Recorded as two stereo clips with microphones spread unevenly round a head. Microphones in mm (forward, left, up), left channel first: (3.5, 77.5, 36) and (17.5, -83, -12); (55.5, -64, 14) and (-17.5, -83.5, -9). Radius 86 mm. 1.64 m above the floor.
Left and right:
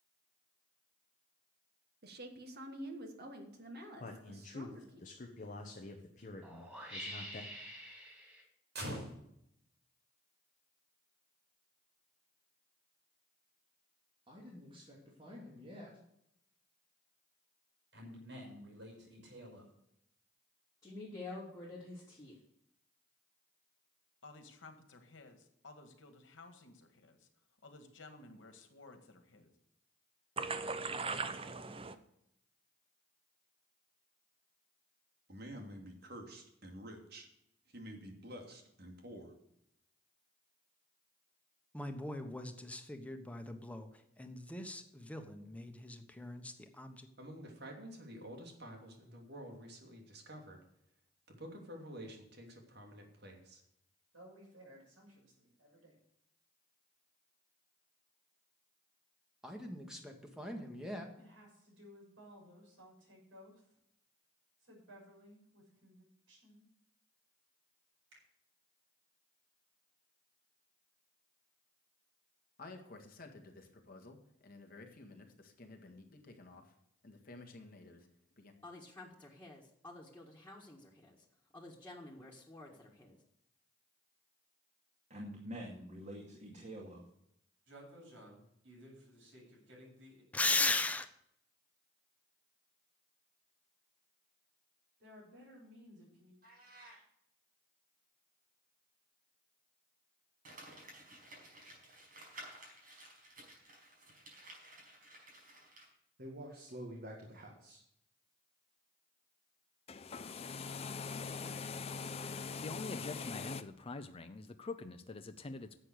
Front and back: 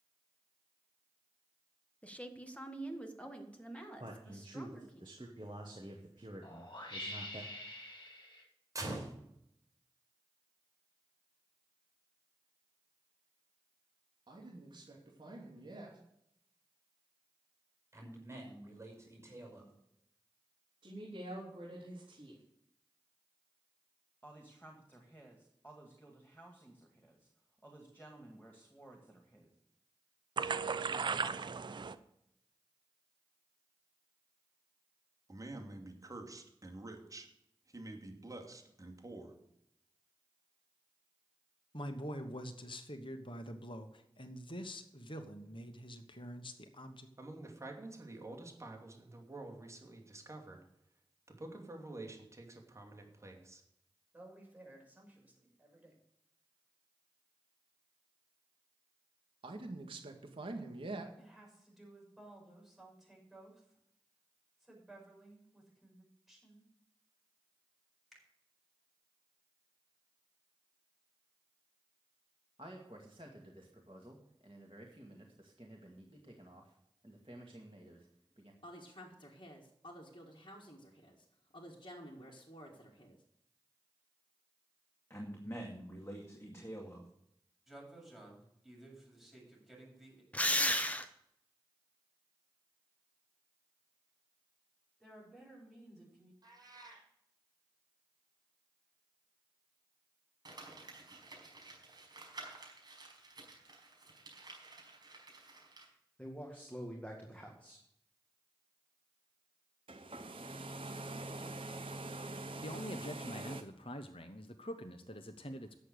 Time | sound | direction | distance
2.0 | a woman speaking | 55° right | 1.4 m
4.0 | a man speaking | 145° left | 1.2 m
6.4 | a whoosh | 5° right | 3 m
8.8 | a gunshot | 120° right | 4.5 m
14.3 | a man speaking | 150° right | 2.5 m
17.9 | a man speaking | 110° right | 6 m
20.8 | a woman speaking | 170° left | 3.5 m
24.2 | a woman speaking | 95° left | 1.9 m
30.4 | a splash | 145° right | 0.6 m
35.3 | a man speaking | 120° right | 2.5 m
41.7 | a man speaking | 10° left | 1.2 m
47.2 | a man speaking | 115° right | 3 m
54.1 | a man speaking | 95° right | 6 m
59.4 | a man speaking | 175° right | 1.7 m
61.2 | a woman speaking | 75° right | 7 m
68.1 | a finger snap | 70° right | 8 m
72.6 | a man speaking | 130° left | 1.9 m
78.6 | a woman speaking | 15° left | 1.6 m
85.1 | a man speaking | 35° right | 2 m
87.7 | a man speaking | 75° right | 7.5 m
90.3 | a drill | 45° left | 0.5 m
95.0 | a woman speaking | 75° right | 6 m
96.4 | a cat meowing | 130° right | 6 m
100.5 | crumpling | 135° right | 5 m
106.2 | a man speaking | 60° right | 2 m
109.9 | a hair dryer | 145° left | 0.5 m
112.6 | a man speaking | 35° left | 0.6 m